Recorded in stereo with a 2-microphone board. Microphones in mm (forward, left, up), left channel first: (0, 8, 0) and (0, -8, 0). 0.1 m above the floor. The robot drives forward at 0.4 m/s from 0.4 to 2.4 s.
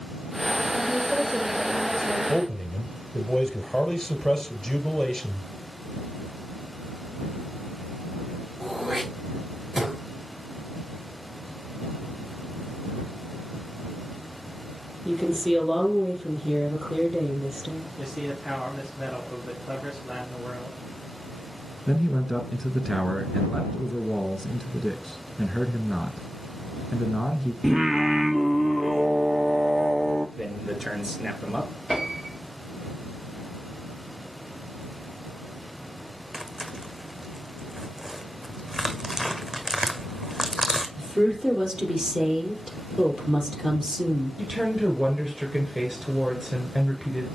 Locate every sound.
0.7 s a woman speaking: 70° right (ahead or behind), 4.5 m
2.3 s a man speaking: 5° left (ahead or behind), 1.5 m
8.6 s throat clearing: 55° right (ahead or behind), 6 m
15.1 s a woman speaking: 20° right (ahead or behind), 3 m
18.0 s a man speaking: 70° right (ahead or behind), 4.5 m
21.9 s a man speaking: 20° left (ahead or behind), 1.1 m
27.6 s singing: 60° right (ahead or behind), 0.5 m
30.4 s a man speaking: 35° right (ahead or behind), 1.5 m
31.9 s a piano: 65° right (ahead or behind), 2 m
36.3 s tearing paper: 35° right (ahead or behind), 1.0 m
41.0 s a woman speaking: 55° right (ahead or behind), 2.5 m
44.4 s a woman speaking: 25° right (ahead or behind), 1.6 m